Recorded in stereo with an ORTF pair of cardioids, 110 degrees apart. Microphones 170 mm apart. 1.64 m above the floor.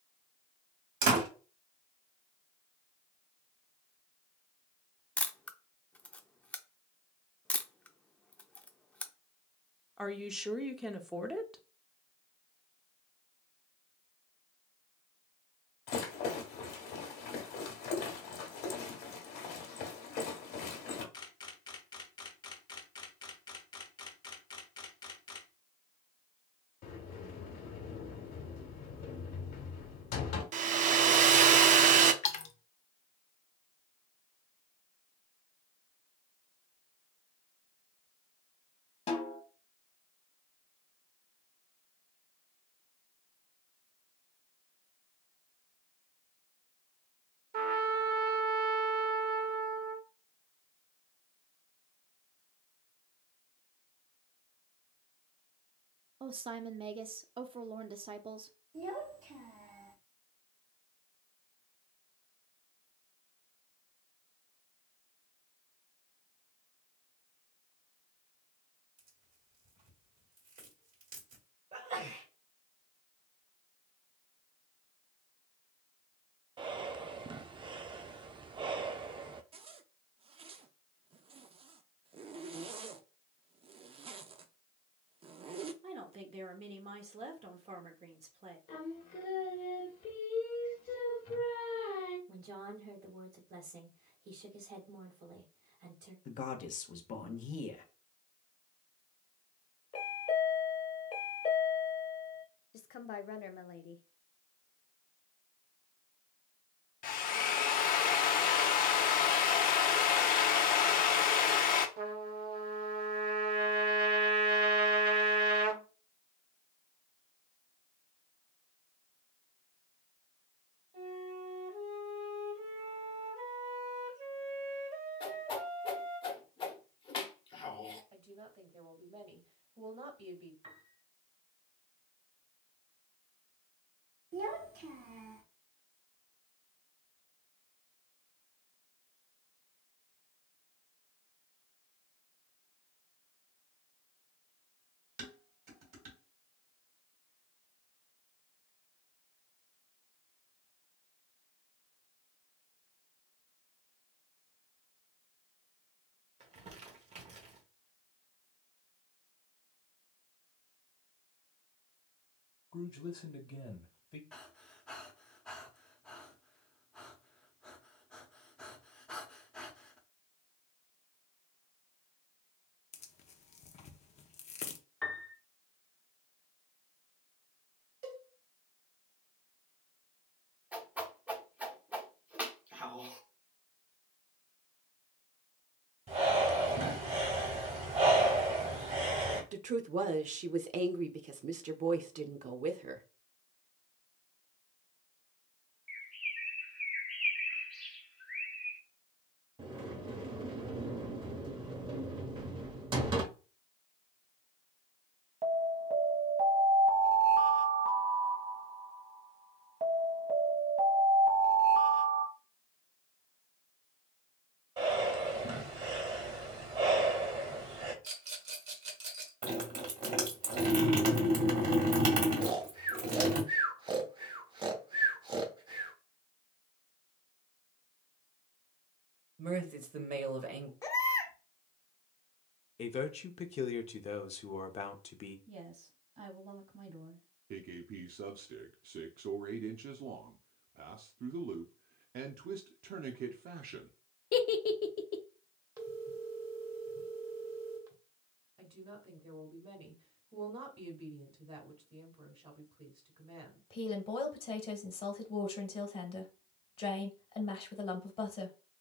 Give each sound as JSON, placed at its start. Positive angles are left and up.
{"t": 1.0, "sound": "a door slam", "azimuth_deg": -60, "distance_m": 2.0}
{"t": 5.2, "sound": "a camera shutter", "azimuth_deg": 10, "distance_m": 0.6}
{"t": 10.0, "sound": "a woman speaking", "azimuth_deg": -5, "distance_m": 0.8}
{"t": 15.9, "sound": "a rattle", "azimuth_deg": 70, "distance_m": 1.5}
{"t": 21.1, "sound": "a camera shutter", "azimuth_deg": 25, "distance_m": 0.9}
{"t": 26.8, "sound": "a sliding door", "azimuth_deg": 65, "distance_m": 1.7}
{"t": 30.5, "sound": "a hair dryer", "azimuth_deg": -50, "distance_m": 0.5}
{"t": 32.2, "sound": "a splash", "azimuth_deg": 40, "distance_m": 0.8}
{"t": 39.1, "sound": "a snare drum", "azimuth_deg": 40, "distance_m": 1.5}
{"t": 47.5, "sound": "a trumpet", "azimuth_deg": -65, "distance_m": 0.9}
{"t": 56.2, "sound": "a woman speaking", "azimuth_deg": -35, "distance_m": 0.6}
{"t": 58.7, "sound": "a child speaking", "azimuth_deg": -45, "distance_m": 1.8}
{"t": 69.0, "sound": "tearing paper", "azimuth_deg": -50, "distance_m": 2.0}
{"t": 71.7, "sound": "a sneeze", "azimuth_deg": -45, "distance_m": 2.5}
{"t": 76.6, "sound": "breathing", "azimuth_deg": -30, "distance_m": 0.5}
{"t": 79.5, "sound": "a zipper", "azimuth_deg": -35, "distance_m": 0.5}
{"t": 85.8, "sound": "a woman speaking", "azimuth_deg": -40, "distance_m": 1.3}
{"t": 88.7, "sound": "singing", "azimuth_deg": 50, "distance_m": 1.3}
{"t": 92.3, "sound": "a woman speaking", "azimuth_deg": -70, "distance_m": 1.8}
{"t": 96.2, "sound": "a man speaking", "azimuth_deg": 50, "distance_m": 1.0}
{"t": 99.9, "sound": "a chime", "azimuth_deg": 40, "distance_m": 1.3}
{"t": 102.7, "sound": "a woman speaking", "azimuth_deg": 65, "distance_m": 0.8}
{"t": 107.0, "sound": "a drill", "azimuth_deg": 60, "distance_m": 0.7}
{"t": 112.0, "sound": "a trumpet", "azimuth_deg": -60, "distance_m": 1.0}
{"t": 120.9, "sound": "a flute", "azimuth_deg": -40, "distance_m": 2.0}
{"t": 125.2, "sound": "a whoosh", "azimuth_deg": 30, "distance_m": 1.1}
{"t": 128.1, "sound": "a woman speaking", "azimuth_deg": -40, "distance_m": 2.0}
{"t": 130.6, "sound": "a piano", "azimuth_deg": -45, "distance_m": 2.0}
{"t": 134.3, "sound": "a child speaking", "azimuth_deg": -65, "distance_m": 1.5}
{"t": 145.2, "sound": "dishes clattering", "azimuth_deg": -65, "distance_m": 2.0}
{"t": 156.4, "sound": "crumpling", "azimuth_deg": -40, "distance_m": 1.2}
{"t": 162.7, "sound": "a man speaking", "azimuth_deg": 30, "distance_m": 1.3}
{"t": 164.3, "sound": "breathing", "azimuth_deg": 5, "distance_m": 1.0}
{"t": 172.9, "sound": "tearing paper", "azimuth_deg": 40, "distance_m": 0.7}
{"t": 175.0, "sound": "a piano", "azimuth_deg": 5, "distance_m": 1.1}
{"t": 178.0, "sound": "a cowbell", "azimuth_deg": -65, "distance_m": 2.0}
{"t": 180.7, "sound": "a whoosh", "azimuth_deg": -10, "distance_m": 0.9}
{"t": 186.1, "sound": "breathing", "azimuth_deg": -40, "distance_m": 2.0}
{"t": 189.5, "sound": "a woman speaking", "azimuth_deg": -45, "distance_m": 0.7}
{"t": 195.9, "sound": "a bird", "azimuth_deg": 0, "distance_m": 1.0}
{"t": 199.6, "sound": "a sliding door", "azimuth_deg": -30, "distance_m": 1.2}
{"t": 205.4, "sound": "an alarm", "azimuth_deg": -45, "distance_m": 1.3}
{"t": 214.8, "sound": "breathing", "azimuth_deg": -35, "distance_m": 1.9}
{"t": 218.0, "sound": "a rattle", "azimuth_deg": -40, "distance_m": 1.3}
{"t": 219.4, "sound": "dripping", "azimuth_deg": -55, "distance_m": 2.0}
{"t": 222.4, "sound": "snoring", "azimuth_deg": -30, "distance_m": 0.8}
{"t": 229.4, "sound": "a man speaking", "azimuth_deg": -50, "distance_m": 1.2}
{"t": 230.8, "sound": "a baby crying", "azimuth_deg": 20, "distance_m": 1.3}
{"t": 232.8, "sound": "a man speaking", "azimuth_deg": 40, "distance_m": 0.8}
{"t": 235.5, "sound": "a woman speaking", "azimuth_deg": -40, "distance_m": 2.5}
{"t": 237.5, "sound": "a man speaking", "azimuth_deg": -60, "distance_m": 0.6}
{"t": 244.3, "sound": "a giggle", "azimuth_deg": 60, "distance_m": 0.7}
{"t": 245.8, "sound": "a phone ringing", "azimuth_deg": -20, "distance_m": 1.6}
{"t": 248.6, "sound": "a woman speaking", "azimuth_deg": -35, "distance_m": 2.0}
{"t": 253.7, "sound": "a woman speaking", "azimuth_deg": 35, "distance_m": 1.4}